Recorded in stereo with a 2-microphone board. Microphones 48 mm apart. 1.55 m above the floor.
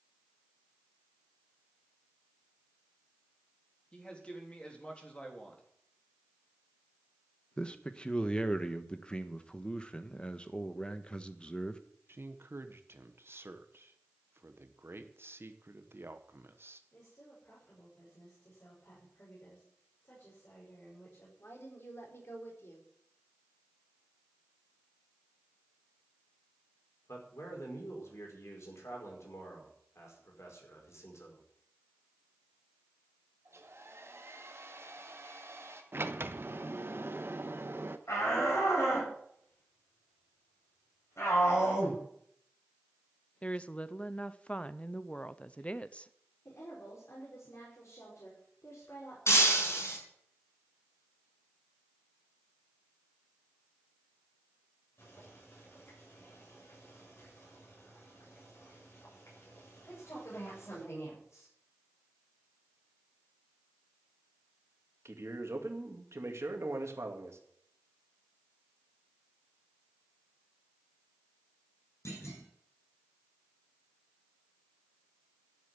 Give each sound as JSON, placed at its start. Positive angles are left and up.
{"t": 3.9, "sound": "a man speaking", "side_deg": 20, "distance_m": 3.5}
{"t": 7.6, "sound": "a man speaking", "side_deg": 20, "distance_m": 1.2}
{"t": 12.1, "sound": "a man speaking", "side_deg": -60, "distance_m": 1.2}
{"t": 16.9, "sound": "a woman speaking", "side_deg": 60, "distance_m": 6.5}
{"t": 21.4, "sound": "a woman speaking", "side_deg": 60, "distance_m": 4.0}
{"t": 27.1, "sound": "a man speaking", "side_deg": 75, "distance_m": 5.0}
{"t": 33.5, "sound": "a hair dryer", "side_deg": -70, "distance_m": 2.5}
{"t": 35.9, "sound": "a sliding door", "side_deg": -50, "distance_m": 1.0}
{"t": 38.1, "sound": "a shout", "side_deg": 80, "distance_m": 7.0}
{"t": 43.4, "sound": "a woman speaking", "side_deg": 25, "distance_m": 0.7}
{"t": 46.5, "sound": "a woman speaking", "side_deg": 85, "distance_m": 5.5}
{"t": 49.3, "sound": "breaking glass", "side_deg": 70, "distance_m": 5.0}
{"t": 55.0, "sound": "boiling", "side_deg": 65, "distance_m": 8.0}
{"t": 59.9, "sound": "a man speaking", "side_deg": 75, "distance_m": 7.5}
{"t": 65.0, "sound": "a man speaking", "side_deg": -75, "distance_m": 2.0}
{"t": 72.0, "sound": "a clunk", "side_deg": 85, "distance_m": 7.5}